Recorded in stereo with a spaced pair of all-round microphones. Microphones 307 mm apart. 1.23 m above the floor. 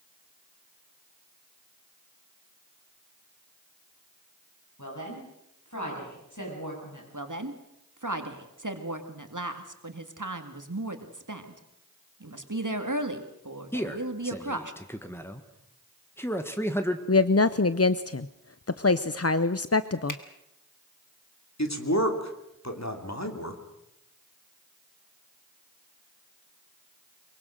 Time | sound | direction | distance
4.8 | a woman speaking | 70° left (ahead or behind) | 8 m
7.1 | a woman speaking | 75° right (ahead or behind) | 2.0 m
13.7 | a man speaking | 10° left (ahead or behind) | 1.4 m
17.1 | a woman speaking | 50° left (ahead or behind) | 0.6 m
20.1 | a finger snap | 85° left | 1.8 m
21.6 | a man speaking | 60° left (ahead or behind) | 2.5 m